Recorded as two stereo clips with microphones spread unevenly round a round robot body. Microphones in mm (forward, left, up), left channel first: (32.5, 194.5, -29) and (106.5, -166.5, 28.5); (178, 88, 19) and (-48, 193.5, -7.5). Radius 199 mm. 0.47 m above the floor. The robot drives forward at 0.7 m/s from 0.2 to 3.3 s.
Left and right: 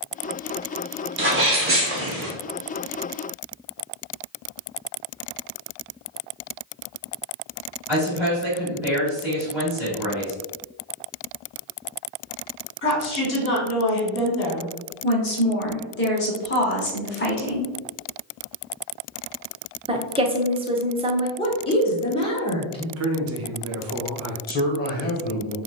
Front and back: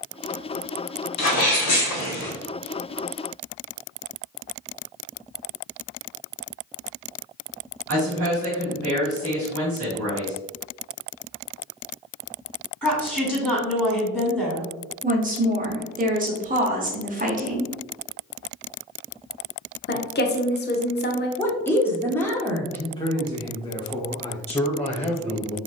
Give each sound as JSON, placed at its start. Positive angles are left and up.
{"t": 1.2, "sound": "a sneeze", "azimuth_deg": -15, "distance_m": 2.5}
{"t": 7.9, "sound": "a woman speaking", "azimuth_deg": -165, "distance_m": 2.5}
{"t": 12.8, "sound": "a woman speaking", "azimuth_deg": 60, "distance_m": 1.9}
{"t": 15.0, "sound": "a woman speaking", "azimuth_deg": 130, "distance_m": 1.3}
{"t": 19.9, "sound": "a woman speaking", "azimuth_deg": 0, "distance_m": 1.0}
{"t": 21.4, "sound": "a woman speaking", "azimuth_deg": 60, "distance_m": 1.3}
{"t": 23.0, "sound": "a man speaking", "azimuth_deg": -95, "distance_m": 0.8}
{"t": 24.5, "sound": "a man speaking", "azimuth_deg": 45, "distance_m": 1.9}